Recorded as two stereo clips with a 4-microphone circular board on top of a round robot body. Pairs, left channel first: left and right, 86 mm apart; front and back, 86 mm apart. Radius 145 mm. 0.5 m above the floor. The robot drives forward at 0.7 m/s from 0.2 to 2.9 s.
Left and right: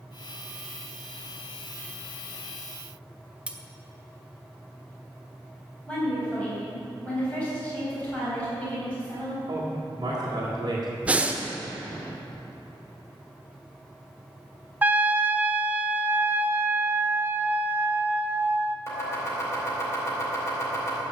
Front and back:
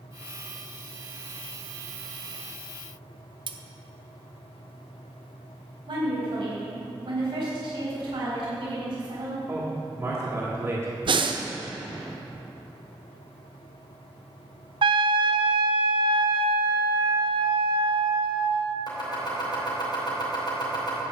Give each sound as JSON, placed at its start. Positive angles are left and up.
{"t": 3.5, "sound": "cutlery clinking", "azimuth_deg": -165, "distance_m": 1.0}
{"t": 5.9, "sound": "a woman speaking", "azimuth_deg": 165, "distance_m": 4.0}
{"t": 9.5, "sound": "a man speaking", "azimuth_deg": -130, "distance_m": 2.5}
{"t": 11.1, "sound": "breathing", "azimuth_deg": -165, "distance_m": 1.0}
{"t": 14.8, "sound": "a trumpet", "azimuth_deg": -160, "distance_m": 0.8}
{"t": 18.9, "sound": "chopping", "azimuth_deg": 30, "distance_m": 4.5}